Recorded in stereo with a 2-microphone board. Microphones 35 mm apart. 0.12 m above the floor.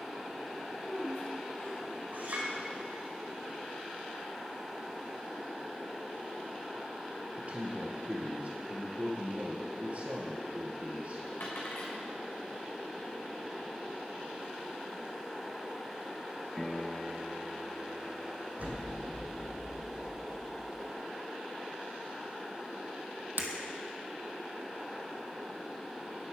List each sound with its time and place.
0.8 s a woman speaking: 65° left (ahead or behind), 4 m
2.1 s a clink: 70° right (ahead or behind), 4.5 m
7.4 s a man speaking: 45° right (ahead or behind), 2 m
11.4 s a dropped coin: 80° left, 2.5 m
16.6 s a piano: 10° left (ahead or behind), 1.0 m
18.6 s an explosion: 65° right (ahead or behind), 3.5 m
23.4 s breaking glass: 70° right (ahead or behind), 1.4 m